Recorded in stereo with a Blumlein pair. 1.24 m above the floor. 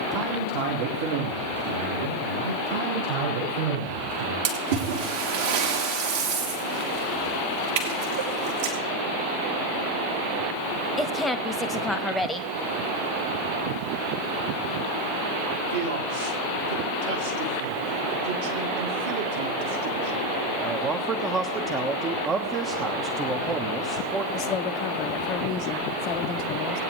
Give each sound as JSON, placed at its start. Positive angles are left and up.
{"t": 0.1, "sound": "a man speaking", "azimuth_deg": -35, "distance_m": 2.0}
{"t": 2.7, "sound": "a man speaking", "azimuth_deg": -50, "distance_m": 6.0}
{"t": 4.5, "sound": "a splash", "azimuth_deg": -55, "distance_m": 3.0}
{"t": 11.0, "sound": "a woman speaking", "azimuth_deg": 5, "distance_m": 1.4}
{"t": 15.7, "sound": "a man speaking", "azimuth_deg": -55, "distance_m": 3.0}
{"t": 20.6, "sound": "a man speaking", "azimuth_deg": -20, "distance_m": 1.2}
{"t": 24.3, "sound": "a woman speaking", "azimuth_deg": 35, "distance_m": 0.9}